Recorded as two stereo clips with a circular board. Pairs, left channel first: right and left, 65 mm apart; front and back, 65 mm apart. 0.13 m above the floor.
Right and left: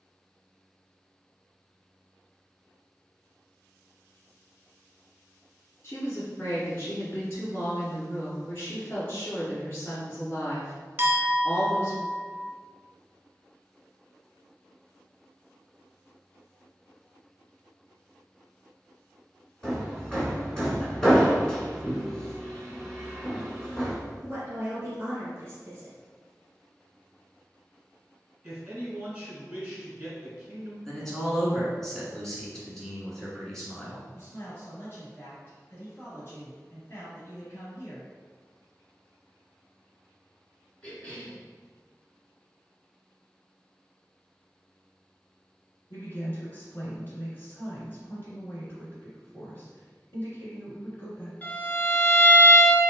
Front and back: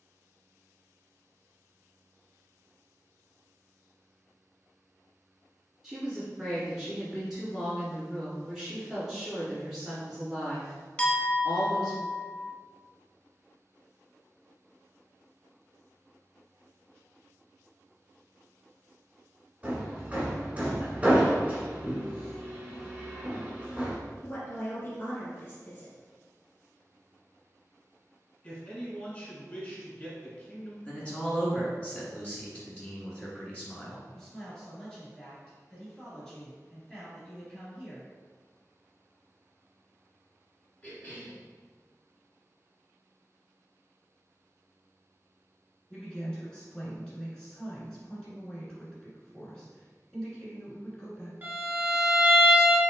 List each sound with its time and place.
5.8 s a woman speaking: 110° right, 1.6 m
11.0 s a clink: 55° left, 0.7 m
19.6 s hammering: 155° right, 1.4 m
24.2 s a woman speaking: 40° left, 2.0 m
28.4 s a man speaking: 35° left, 1.7 m
30.9 s a man speaking: 15° right, 1.5 m
34.1 s a man speaking: 80° right, 2.0 m
40.8 s a cough: 30° right, 1.8 m
45.9 s a woman speaking: 75° right, 1.7 m
51.4 s a violin: 140° right, 1.2 m